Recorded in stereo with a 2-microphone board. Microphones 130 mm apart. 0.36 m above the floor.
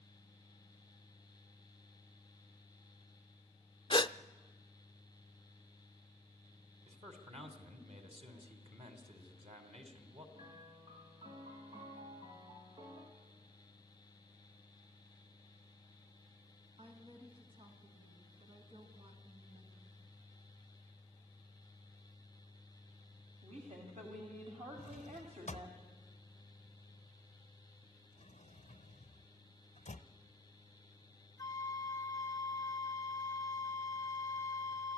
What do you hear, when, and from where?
3.9 s a gasp: 35° left (ahead or behind), 0.5 m
6.9 s a man speaking: 55° right (ahead or behind), 2.5 m
10.3 s a piano: 35° right (ahead or behind), 6 m
16.8 s a woman speaking: 40° right (ahead or behind), 3 m
23.4 s a woman speaking: 60° right (ahead or behind), 2.5 m
24.8 s a drawer: 60° left (ahead or behind), 0.9 m
31.4 s a flute: 30° left (ahead or behind), 0.6 m